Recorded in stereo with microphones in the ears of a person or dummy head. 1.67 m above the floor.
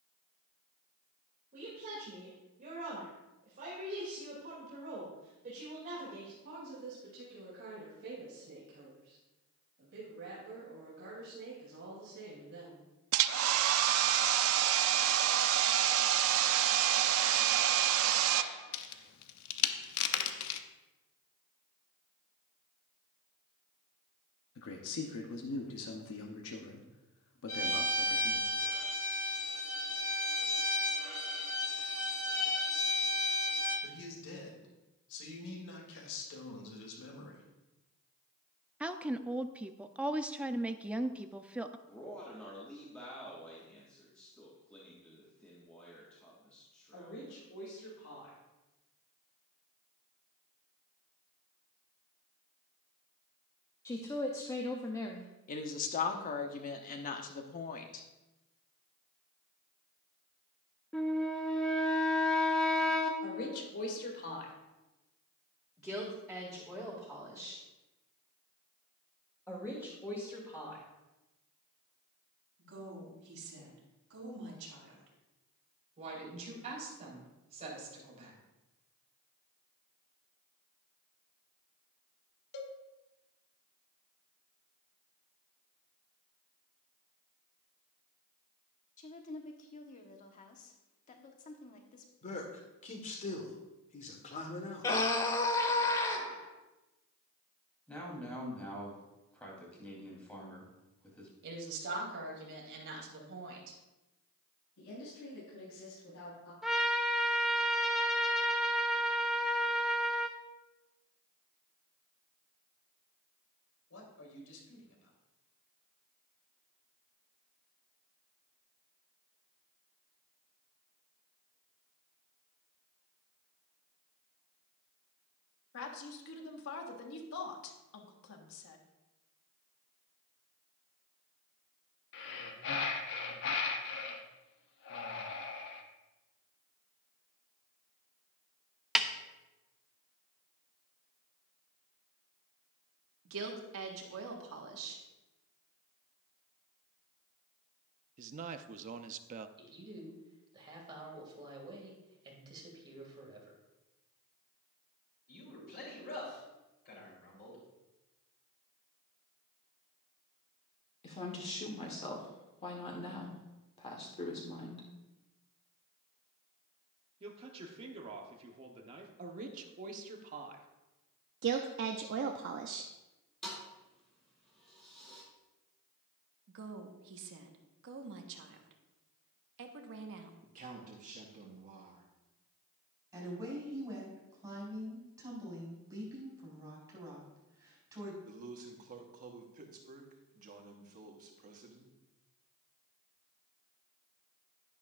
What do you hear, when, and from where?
1.5 s a woman speaking: 45° right (ahead or behind), 2.5 m
6.5 s a woman speaking: 60° right (ahead or behind), 3.5 m
13.1 s a hair dryer: 75° right (ahead or behind), 0.6 m
18.7 s a crack: 75° left (ahead or behind), 0.8 m
24.6 s a man speaking: 75° left (ahead or behind), 1.0 m
27.5 s a violin: 15° left (ahead or behind), 5 m
33.8 s a man speaking: 80° left, 2.5 m
38.8 s a woman speaking: 5° right (ahead or behind), 0.6 m
41.9 s a man speaking: 5° left (ahead or behind), 1.6 m
46.9 s a woman speaking: 80° left, 3.5 m
53.9 s a woman speaking: 20° left (ahead or behind), 0.7 m
55.5 s a woman speaking: 45° left (ahead or behind), 0.9 m
60.9 s a flute: 5° left (ahead or behind), 0.6 m
63.2 s a woman speaking: 55° left (ahead or behind), 2.5 m
65.8 s a woman speaking: centre (ahead or behind), 2 m
69.5 s a woman speaking: 15° left (ahead or behind), 2 m
72.6 s a woman speaking: 65° right (ahead or behind), 4.5 m
76.0 s a woman speaking: 40° right (ahead or behind), 4 m
82.5 s a cowbell: 55° left (ahead or behind), 1.3 m
89.0 s a woman speaking: 40° left (ahead or behind), 1.3 m
92.2 s a man speaking: 40° left (ahead or behind), 1.5 m
94.8 s a scream: 15° left (ahead or behind), 1.7 m
97.9 s a man speaking: 5° left (ahead or behind), 3.5 m
101.4 s a woman speaking: 65° right (ahead or behind), 3 m
104.8 s a woman speaking: 60° left (ahead or behind), 4.5 m
106.6 s a trumpet: centre (ahead or behind), 0.7 m
113.9 s a man speaking: 70° left (ahead or behind), 3.5 m
125.7 s a woman speaking: 70° left (ahead or behind), 1.4 m
132.1 s breathing: 65° left (ahead or behind), 1.2 m
138.9 s a snare drum: centre (ahead or behind), 0.6 m
143.2 s a woman speaking: 70° right (ahead or behind), 1.6 m
148.2 s a man speaking: 40° right (ahead or behind), 0.6 m
149.6 s a man speaking: 25° right (ahead or behind), 2.5 m
155.3 s a man speaking: 50° left (ahead or behind), 4 m
161.0 s a woman speaking: 30° left (ahead or behind), 1.4 m
167.2 s a man speaking: 30° right (ahead or behind), 1.0 m
169.2 s a woman speaking: 45° right (ahead or behind), 1.2 m
171.4 s a woman speaking: 60° right (ahead or behind), 0.6 m
173.4 s a thud: 5° left (ahead or behind), 4 m
176.5 s a woman speaking: 65° right (ahead or behind), 1.3 m
180.4 s a man speaking: 45° right (ahead or behind), 1.3 m
183.1 s a woman speaking: 20° right (ahead or behind), 5 m
188.2 s a man speaking: 45° right (ahead or behind), 1.3 m